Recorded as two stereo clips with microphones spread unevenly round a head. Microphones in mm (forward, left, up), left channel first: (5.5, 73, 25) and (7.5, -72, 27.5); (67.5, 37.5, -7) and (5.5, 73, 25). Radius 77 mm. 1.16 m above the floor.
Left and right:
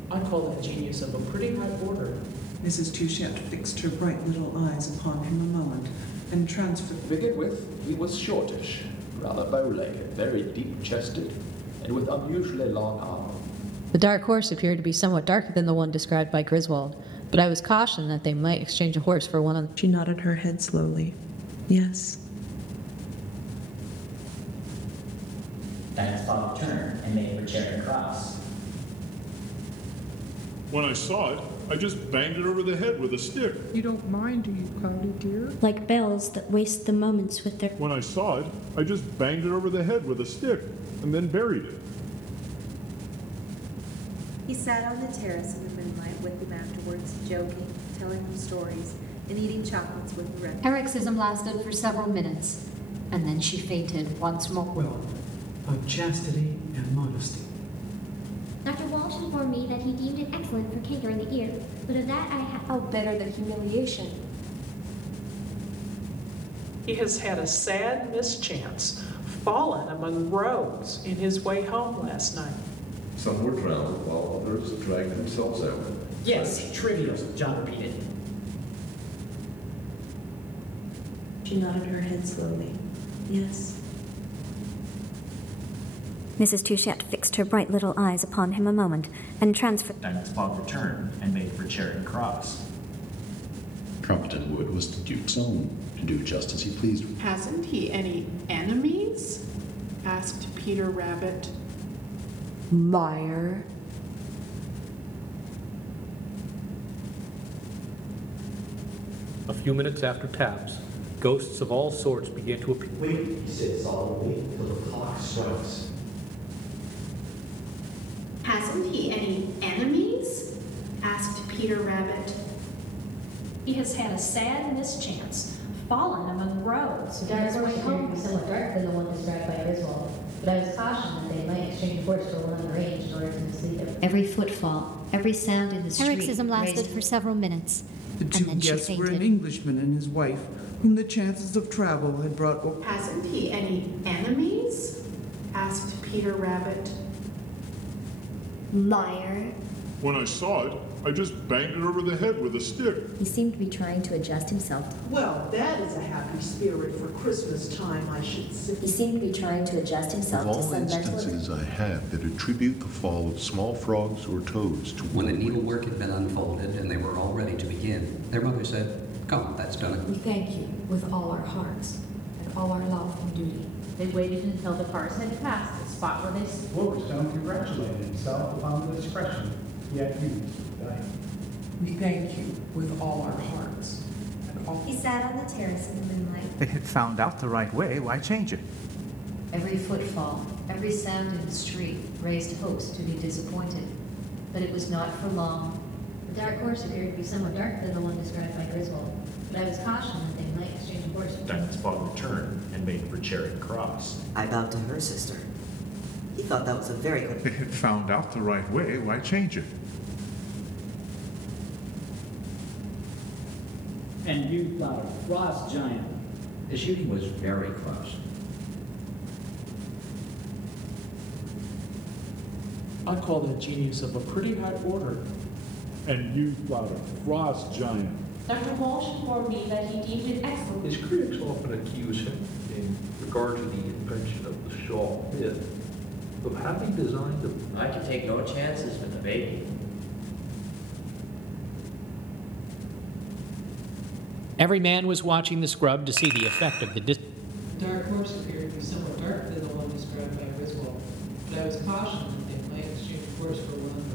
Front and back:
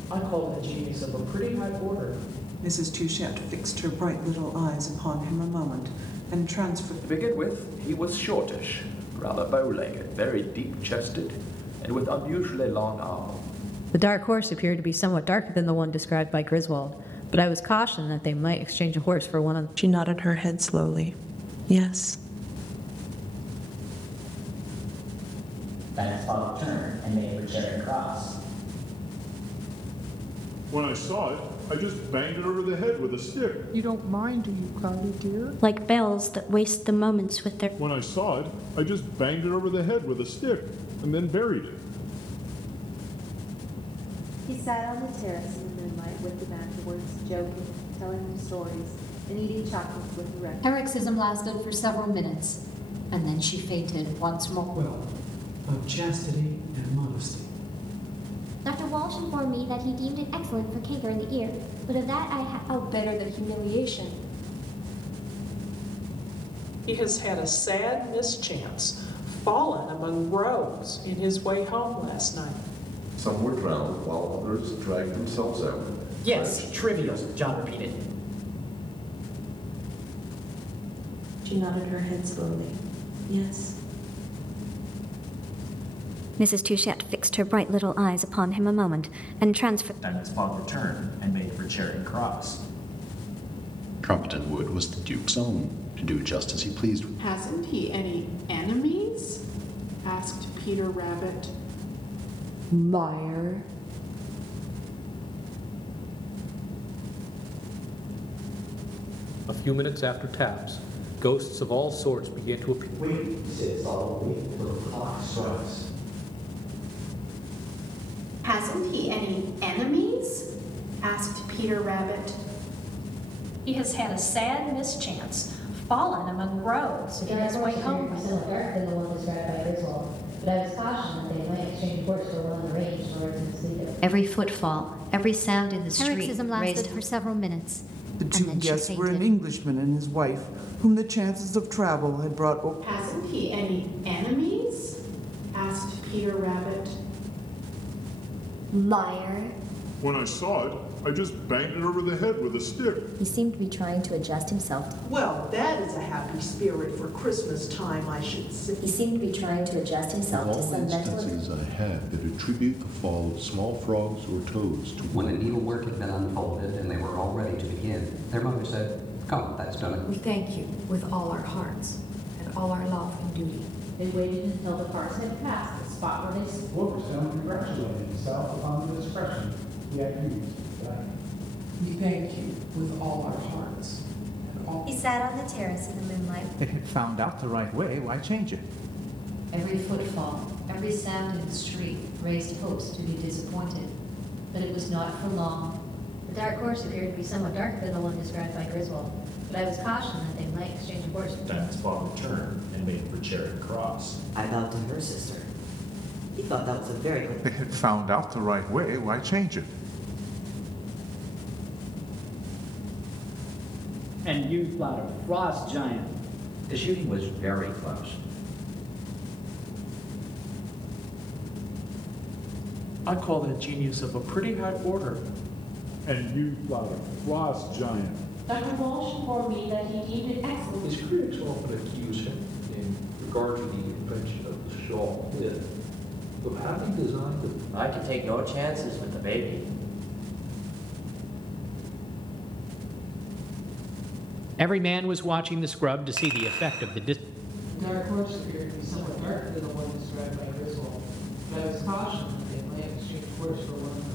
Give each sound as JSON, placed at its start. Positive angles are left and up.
{"t": 0.1, "sound": "a woman speaking", "azimuth_deg": -145, "distance_m": 4.5}
{"t": 2.6, "sound": "a woman speaking", "azimuth_deg": 105, "distance_m": 2.5}
{"t": 7.0, "sound": "a man speaking", "azimuth_deg": 35, "distance_m": 1.9}
{"t": 13.9, "sound": "a woman speaking", "azimuth_deg": -35, "distance_m": 0.5}
{"t": 19.8, "sound": "a woman speaking", "azimuth_deg": 65, "distance_m": 0.9}
{"t": 26.0, "sound": "a man speaking", "azimuth_deg": -140, "distance_m": 5.5}
{"t": 30.7, "sound": "a man speaking", "azimuth_deg": -140, "distance_m": 1.6}
{"t": 33.7, "sound": "a woman speaking", "azimuth_deg": 115, "distance_m": 1.1}
{"t": 35.6, "sound": "a woman speaking", "azimuth_deg": 45, "distance_m": 0.9}
{"t": 37.8, "sound": "a man speaking", "azimuth_deg": -20, "distance_m": 0.5}
{"t": 44.5, "sound": "a woman speaking", "azimuth_deg": -110, "distance_m": 2.5}
{"t": 50.6, "sound": "a woman speaking", "azimuth_deg": -5, "distance_m": 2.5}
{"t": 54.7, "sound": "a man speaking", "azimuth_deg": 170, "distance_m": 4.5}
{"t": 58.6, "sound": "a woman speaking", "azimuth_deg": 110, "distance_m": 1.9}
{"t": 62.7, "sound": "a woman speaking", "azimuth_deg": -20, "distance_m": 2.0}
{"t": 66.9, "sound": "a woman speaking", "azimuth_deg": -5, "distance_m": 3.0}
{"t": 73.2, "sound": "a man speaking", "azimuth_deg": 115, "distance_m": 6.5}
{"t": 76.2, "sound": "a man speaking", "azimuth_deg": 85, "distance_m": 4.5}
{"t": 81.5, "sound": "a woman speaking", "azimuth_deg": 130, "distance_m": 4.0}
{"t": 86.4, "sound": "a woman speaking", "azimuth_deg": 40, "distance_m": 0.5}
{"t": 90.0, "sound": "a man speaking", "azimuth_deg": 15, "distance_m": 7.0}
{"t": 94.0, "sound": "a man speaking", "azimuth_deg": 65, "distance_m": 2.5}
{"t": 97.2, "sound": "a woman speaking", "azimuth_deg": -45, "distance_m": 1.9}
{"t": 102.7, "sound": "a woman speaking", "azimuth_deg": -150, "distance_m": 0.7}
{"t": 109.5, "sound": "a man speaking", "azimuth_deg": -15, "distance_m": 1.3}
{"t": 113.0, "sound": "a man speaking", "azimuth_deg": -150, "distance_m": 8.5}
{"t": 118.4, "sound": "a woman speaking", "azimuth_deg": 100, "distance_m": 7.0}
{"t": 123.7, "sound": "a woman speaking", "azimuth_deg": 55, "distance_m": 7.5}
{"t": 127.2, "sound": "a woman speaking", "azimuth_deg": -160, "distance_m": 5.0}
{"t": 134.0, "sound": "a woman speaking", "azimuth_deg": 45, "distance_m": 1.5}
{"t": 136.0, "sound": "a woman speaking", "azimuth_deg": -80, "distance_m": 0.6}
{"t": 138.2, "sound": "a woman speaking", "azimuth_deg": 105, "distance_m": 1.2}
{"t": 142.8, "sound": "a woman speaking", "azimuth_deg": -160, "distance_m": 3.5}
{"t": 148.7, "sound": "a woman speaking", "azimuth_deg": 135, "distance_m": 1.7}
{"t": 150.0, "sound": "a man speaking", "azimuth_deg": -30, "distance_m": 1.7}
{"t": 153.2, "sound": "a woman speaking", "azimuth_deg": 120, "distance_m": 1.3}
{"t": 155.0, "sound": "a woman speaking", "azimuth_deg": 60, "distance_m": 5.0}
{"t": 158.8, "sound": "a woman speaking", "azimuth_deg": 155, "distance_m": 3.5}
{"t": 160.3, "sound": "a man speaking", "azimuth_deg": 180, "distance_m": 1.5}
{"t": 165.1, "sound": "a man speaking", "azimuth_deg": -120, "distance_m": 3.5}
{"t": 170.1, "sound": "a woman speaking", "azimuth_deg": 35, "distance_m": 5.5}
{"t": 174.0, "sound": "a woman speaking", "azimuth_deg": -175, "distance_m": 3.0}
{"t": 176.7, "sound": "a man speaking", "azimuth_deg": 180, "distance_m": 5.5}
{"t": 181.8, "sound": "a woman speaking", "azimuth_deg": 170, "distance_m": 6.0}
{"t": 184.9, "sound": "a woman speaking", "azimuth_deg": 65, "distance_m": 6.0}
{"t": 186.6, "sound": "a man speaking", "azimuth_deg": -155, "distance_m": 0.8}
{"t": 189.5, "sound": "a woman speaking", "azimuth_deg": 160, "distance_m": 5.0}
{"t": 196.3, "sound": "a woman speaking", "azimuth_deg": 65, "distance_m": 5.5}
{"t": 201.5, "sound": "a man speaking", "azimuth_deg": 170, "distance_m": 3.0}
{"t": 204.3, "sound": "a man speaking", "azimuth_deg": -160, "distance_m": 2.5}
{"t": 207.4, "sound": "a man speaking", "azimuth_deg": 110, "distance_m": 1.4}
{"t": 214.2, "sound": "a man speaking", "azimuth_deg": 70, "distance_m": 2.5}
{"t": 216.7, "sound": "a man speaking", "azimuth_deg": 60, "distance_m": 4.5}
{"t": 223.1, "sound": "a woman speaking", "azimuth_deg": 35, "distance_m": 3.0}
{"t": 226.1, "sound": "a man speaking", "azimuth_deg": -35, "distance_m": 1.2}
{"t": 228.5, "sound": "a woman speaking", "azimuth_deg": -150, "distance_m": 9.0}
{"t": 230.8, "sound": "a man speaking", "azimuth_deg": 170, "distance_m": 4.0}
{"t": 237.7, "sound": "a man speaking", "azimuth_deg": 100, "distance_m": 6.5}
{"t": 244.6, "sound": "a man speaking", "azimuth_deg": -100, "distance_m": 0.6}
{"t": 246.2, "sound": "a clink", "azimuth_deg": -165, "distance_m": 1.2}
{"t": 247.7, "sound": "a woman speaking", "azimuth_deg": -140, "distance_m": 8.0}